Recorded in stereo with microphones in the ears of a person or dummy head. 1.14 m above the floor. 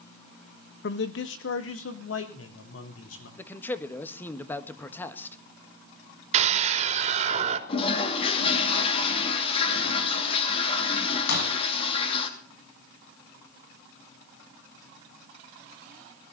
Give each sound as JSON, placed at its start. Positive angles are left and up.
{"t": 0.8, "sound": "a man speaking", "side_deg": 55, "distance_m": 1.4}
{"t": 3.4, "sound": "a man speaking", "side_deg": 15, "distance_m": 1.4}
{"t": 6.3, "sound": "a scream", "side_deg": -40, "distance_m": 3.0}
{"t": 7.7, "sound": "a toilet flushing", "side_deg": 35, "distance_m": 2.5}
{"t": 11.3, "sound": "breaking glass", "side_deg": 65, "distance_m": 3.5}